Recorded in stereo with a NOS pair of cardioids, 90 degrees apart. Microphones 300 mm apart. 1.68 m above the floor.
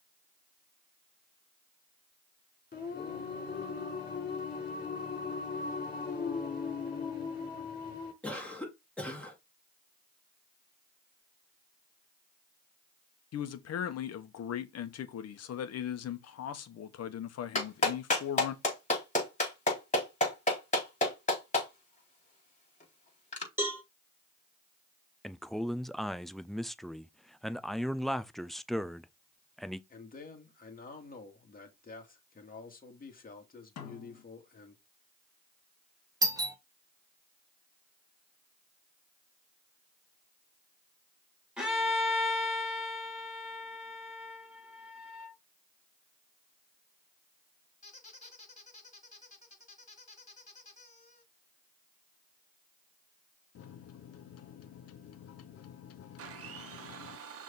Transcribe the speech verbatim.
He was apparently of great antiquity, so that it is impossible to identify him with any forerunner. And Colin's eyes with mystery and iron laughter stirred, and he... And then I now know that death can also be felt as beautiful and...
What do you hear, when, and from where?
2.7 s singing: 35° left, 3.5 m
8.2 s a cough: 5° left, 2.5 m
13.3 s a man speaking: 60° left, 1.2 m
17.6 s a clap: 25° left, 4 m
23.6 s a cowbell: 10° right, 4.5 m
25.2 s a man speaking: straight ahead, 0.6 m
29.9 s a man speaking: 30° left, 2 m
33.8 s a snare drum: 65° left, 2.0 m
36.2 s a doorbell: 15° right, 1.5 m
41.6 s a violin: 5° right, 4.5 m
47.8 s a squeak: 25° left, 5 m
53.5 s a microwave: 60° left, 0.9 m
56.2 s a blender: 60° right, 1.3 m